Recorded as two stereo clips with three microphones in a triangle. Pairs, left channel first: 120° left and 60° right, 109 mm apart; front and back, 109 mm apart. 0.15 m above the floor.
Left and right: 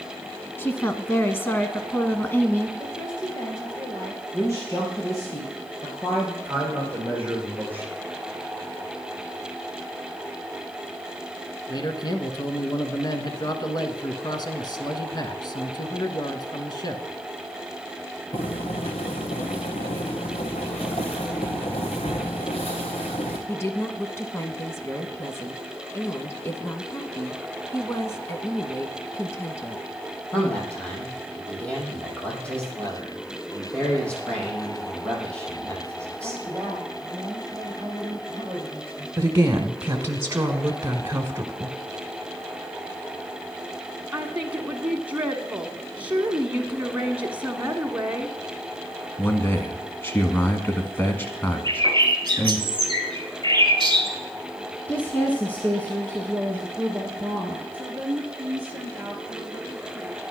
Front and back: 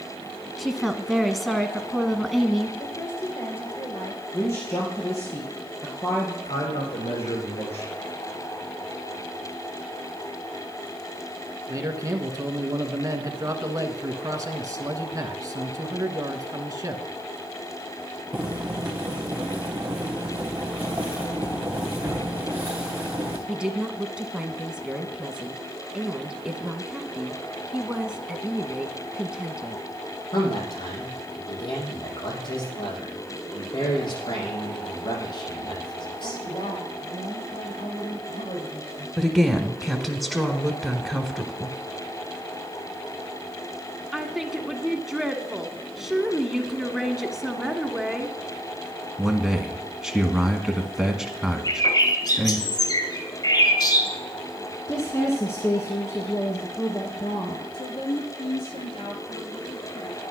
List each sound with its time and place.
0.6 s a woman speaking: 90° left, 1.0 m
2.8 s a woman speaking: 65° left, 3.5 m
4.3 s a woman speaking: 60° left, 4 m
6.5 s a man speaking: 15° left, 6.5 m
11.7 s a man speaking: 140° left, 1.4 m
18.3 s boiling: 110° left, 2.5 m
23.5 s a woman speaking: 110° left, 1.2 m
30.3 s a man speaking: 40° left, 4.5 m
36.2 s a woman speaking: 5° left, 6.5 m
39.2 s a woman speaking: 90° right, 1.2 m
44.1 s a woman speaking: 105° right, 1.1 m
49.2 s a man speaking: 105° left, 1.5 m
51.6 s a bird: 30° right, 1.7 m
54.9 s a woman speaking: 55° left, 1.8 m
57.7 s a woman speaking: 15° left, 2.5 m